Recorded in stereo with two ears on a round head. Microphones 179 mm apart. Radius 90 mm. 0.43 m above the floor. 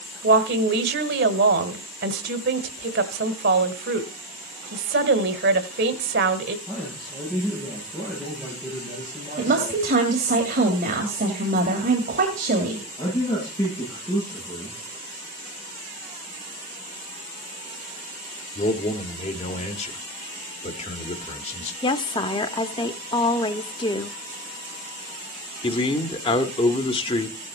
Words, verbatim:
Walking leisurely along and stooping to pick up some fallen fruit, he suddenly heard a faint sound. It, it must be time to sight home now, said her mother. I am quite chilly. I do not speak exclusively. The old woman made no answer, but turned to the prince and said, Yes, sire, as they always do. He leaned out over the street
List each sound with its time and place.
0.2 s a woman speaking: 55° right (ahead or behind), 1.5 m
6.7 s a man speaking: 5° left (ahead or behind), 8.5 m
9.4 s a woman speaking: 50° right (ahead or behind), 2.5 m
13.0 s a man speaking: 20° left (ahead or behind), 9.5 m
18.6 s a man speaking: 35° left (ahead or behind), 1.5 m
21.8 s a woman speaking: 25° left (ahead or behind), 0.8 m
25.6 s a man speaking: 30° left (ahead or behind), 1.1 m